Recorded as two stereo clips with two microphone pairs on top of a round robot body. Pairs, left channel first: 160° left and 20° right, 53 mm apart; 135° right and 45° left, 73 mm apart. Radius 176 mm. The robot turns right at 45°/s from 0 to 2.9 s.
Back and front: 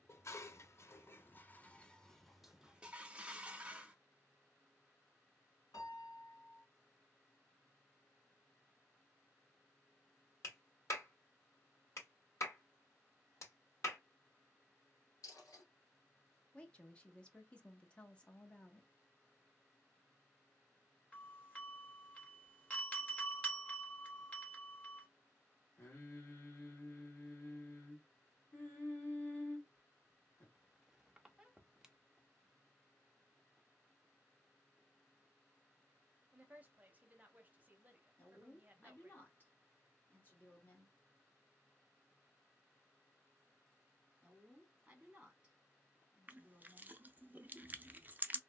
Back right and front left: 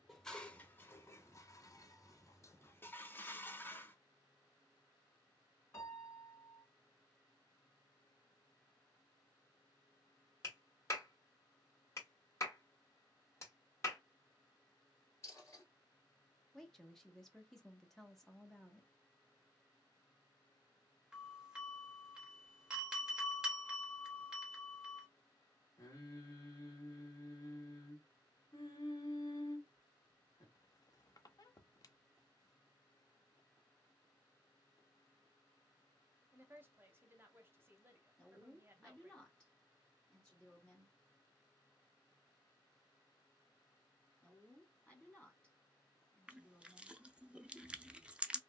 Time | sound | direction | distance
0.1 | dishes clattering | 145° left | 0.8 m
5.7 | a piano | 170° left | 1.2 m
10.4 | a clap | 175° right | 1.8 m
15.2 | a dropped coin | 170° left | 1.3 m
16.5 | a woman speaking | straight behind | 0.9 m
21.1 | a doorbell | 140° left | 1.7 m
25.8 | singing | 165° right | 1.7 m
30.6 | a squeak | 100° right | 0.5 m
36.3 | a woman speaking | 5° right | 1.0 m
38.2 | a woman speaking | 170° left | 1.6 m
44.2 | a woman speaking | 90° right | 1.3 m
46.3 | crushing | 45° right | 0.6 m